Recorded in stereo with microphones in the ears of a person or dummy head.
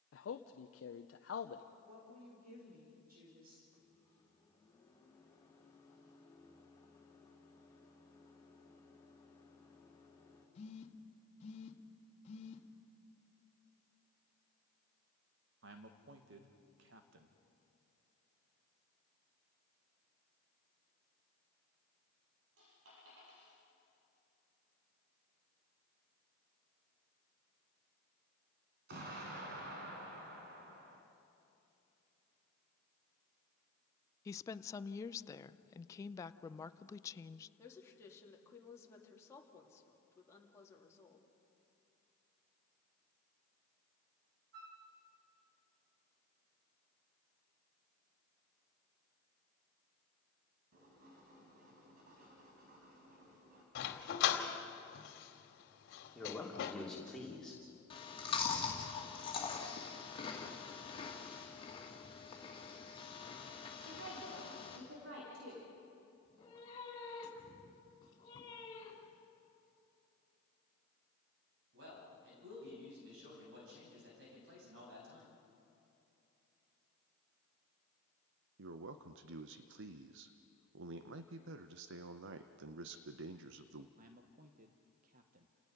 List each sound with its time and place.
0.1 s a man speaking: 65° left (ahead or behind), 0.8 m
1.9 s a woman speaking: 55° right (ahead or behind), 5 m
3.7 s a microwave: 10° left (ahead or behind), 3 m
10.6 s a phone buzzing: 45° left (ahead or behind), 1.8 m
15.6 s a man speaking: 70° right (ahead or behind), 1.6 m
22.6 s a dropped coin: 85° right, 10 m
28.9 s an explosion: 60° right (ahead or behind), 3 m
34.2 s a woman speaking: 25° left (ahead or behind), 0.6 m
37.6 s a woman speaking: 25° left (ahead or behind), 3 m
44.5 s a flute: 55° right (ahead or behind), 1.9 m
50.7 s writing: 55° right (ahead or behind), 3 m
53.8 s a dog barking: 65° left (ahead or behind), 2 m
56.1 s a man speaking: 5° right (ahead or behind), 3 m
57.9 s chewing: 20° left (ahead or behind), 2.5 m
63.8 s a woman speaking: 85° right, 4.5 m
66.2 s a cat meowing: 35° left (ahead or behind), 5 m
71.7 s a man speaking: 85° right, 9 m
78.6 s a man speaking: 80° right, 0.7 m
84.0 s a man speaking: 40° right (ahead or behind), 1.0 m